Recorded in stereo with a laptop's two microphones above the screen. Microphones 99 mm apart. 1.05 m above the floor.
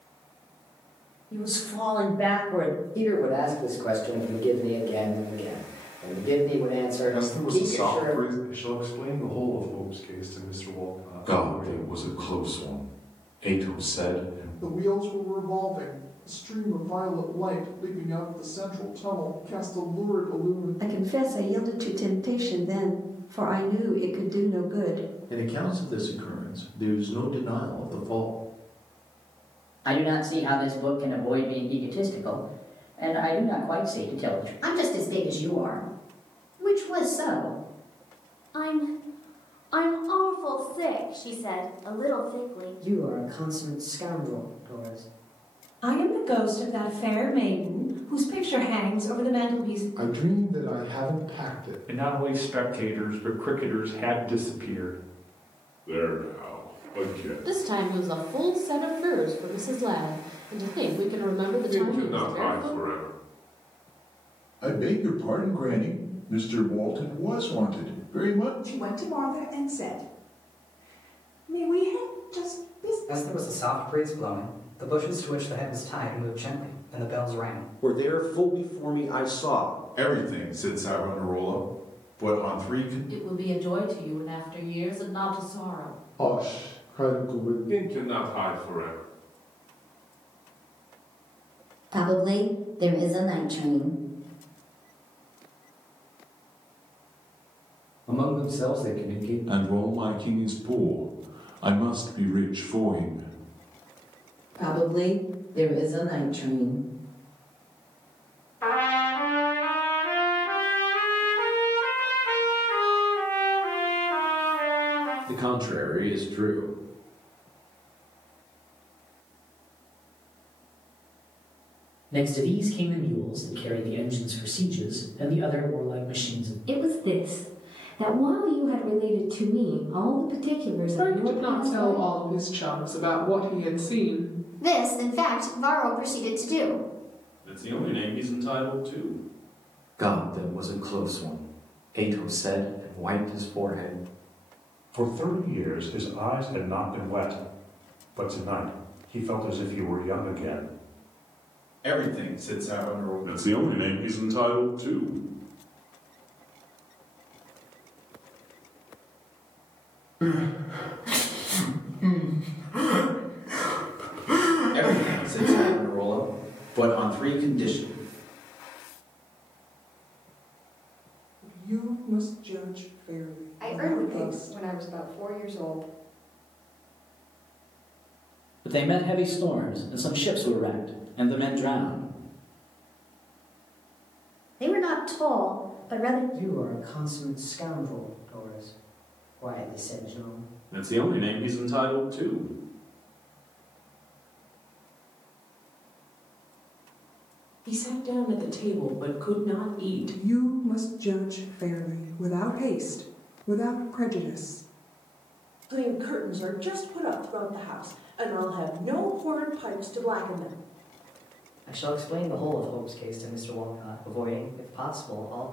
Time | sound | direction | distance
1.3 | a woman speaking | 40° left (ahead or behind) | 1.3 m
3.0 | a man speaking | 30° left (ahead or behind) | 1.2 m
7.1 | a man speaking | 65° left (ahead or behind) | 0.8 m
8.4 | a man speaking | 15° left (ahead or behind) | 0.6 m
11.3 | a man speaking | 70° left (ahead or behind) | 1.6 m
14.6 | a woman speaking | 25° left (ahead or behind) | 1.0 m
20.8 | a woman speaking | 35° right (ahead or behind) | 0.7 m
25.3 | a man speaking | 55° left (ahead or behind) | 0.7 m
29.9 | a man speaking | 40° left (ahead or behind) | 0.9 m
34.6 | a woman speaking | 35° left (ahead or behind) | 0.9 m
38.5 | a woman speaking | 45° left (ahead or behind) | 0.6 m
42.8 | a man speaking | 40° right (ahead or behind) | 0.8 m
45.8 | a woman speaking | 70° left (ahead or behind) | 1.5 m
50.0 | a man speaking | 50° right (ahead or behind) | 0.6 m
51.9 | a man speaking | 15° right (ahead or behind) | 0.6 m
55.9 | a man speaking | 30° left (ahead or behind) | 1.3 m
57.5 | a woman speaking | 45° right (ahead or behind) | 0.7 m
61.7 | a man speaking | 50° left (ahead or behind) | 0.9 m
64.6 | a man speaking | 55° left (ahead or behind) | 1.4 m
68.6 | a woman speaking | 40° left (ahead or behind) | 0.6 m
73.1 | a man speaking | 40° left (ahead or behind) | 1.9 m
77.8 | a man speaking | 45° left (ahead or behind) | 0.6 m
80.0 | a man speaking | 35° left (ahead or behind) | 0.9 m
83.1 | a woman speaking | 45° left (ahead or behind) | 1.6 m
86.2 | a man speaking | 40° left (ahead or behind) | 0.6 m
87.7 | a man speaking | 55° left (ahead or behind) | 2.0 m
91.9 | a woman speaking | 50° right (ahead or behind) | 0.7 m
98.1 | a man speaking | 45° left (ahead or behind) | 1.6 m
99.5 | a man speaking | 55° right (ahead or behind) | 0.6 m
104.6 | a woman speaking | 50° left (ahead or behind) | 1.9 m
108.6 | a trumpet | 20° left (ahead or behind) | 0.7 m
115.3 | a man speaking | 45° right (ahead or behind) | 0.6 m
122.1 | a man speaking | 45° left (ahead or behind) | 2.0 m
126.7 | a woman speaking | 60° right (ahead or behind) | 1.3 m
131.0 | a woman speaking | 65° left (ahead or behind) | 1.3 m
134.6 | a woman speaking | 30° left (ahead or behind) | 1.0 m
137.4 | a man speaking | 55° left (ahead or behind) | 1.4 m
140.0 | a man speaking | 30° right (ahead or behind) | 0.6 m
144.9 | a man speaking | 70° right (ahead or behind) | 1.0 m
151.8 | a man speaking | 70° left (ahead or behind) | 1.9 m
153.2 | a man speaking | 35° right (ahead or behind) | 0.7 m
160.2 | crying | 15° left (ahead or behind) | 1.2 m
164.7 | a man speaking | 55° left (ahead or behind) | 1.4 m
171.4 | a woman speaking | 60° right (ahead or behind) | 0.9 m
173.6 | a woman speaking | centre (ahead or behind) | 0.9 m
178.7 | a man speaking | 65° left (ahead or behind) | 0.8 m
184.6 | a woman speaking | 10° left (ahead or behind) | 1.1 m
186.3 | a man speaking | 45° left (ahead or behind) | 2.0 m
190.7 | a man speaking | 35° right (ahead or behind) | 0.7 m
197.7 | a woman speaking | 35° left (ahead or behind) | 1.4 m
200.0 | a woman speaking | 35° left (ahead or behind) | 0.6 m
205.7 | a woman speaking | 70° right (ahead or behind) | 0.8 m
211.7 | a man speaking | 55° left (ahead or behind) | 1.2 m